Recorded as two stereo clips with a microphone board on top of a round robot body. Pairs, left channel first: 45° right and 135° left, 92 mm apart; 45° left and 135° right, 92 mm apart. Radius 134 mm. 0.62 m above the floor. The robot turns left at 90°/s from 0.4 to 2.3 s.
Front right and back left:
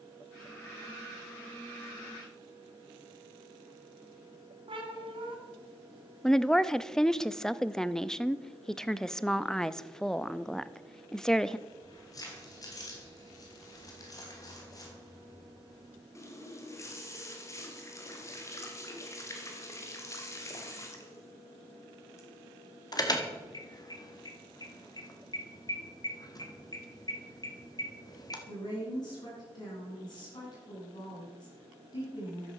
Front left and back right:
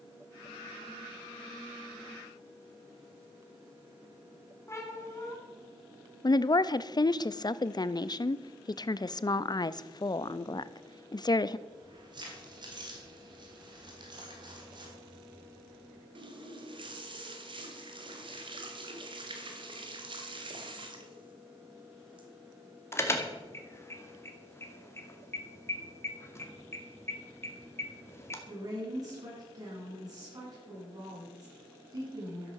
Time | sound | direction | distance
4.7 | a cat meowing | 105° left | 3.5 m
6.2 | a woman speaking | 35° left | 0.7 m
11.7 | keys jangling | 95° right | 4 m
16.1 | a running tap | 105° right | 2.5 m
22.9 | an alarm | 10° right | 2.5 m
28.5 | a woman speaking | 90° right | 9 m